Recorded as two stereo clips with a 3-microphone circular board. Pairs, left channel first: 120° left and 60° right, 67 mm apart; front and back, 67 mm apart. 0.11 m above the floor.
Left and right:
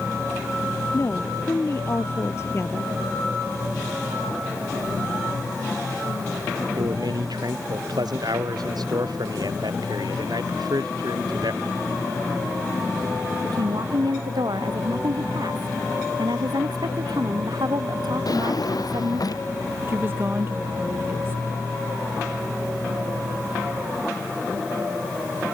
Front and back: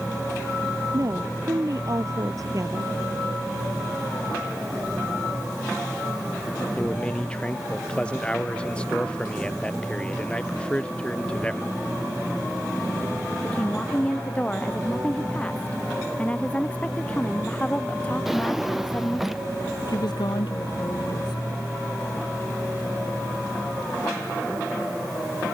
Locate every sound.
0.9 s a woman speaking: 160° left
6.8 s a man speaking: 75° right
13.4 s a woman speaking: 70° right
18.2 s a drawer: 95° left
19.9 s a woman speaking: 5° right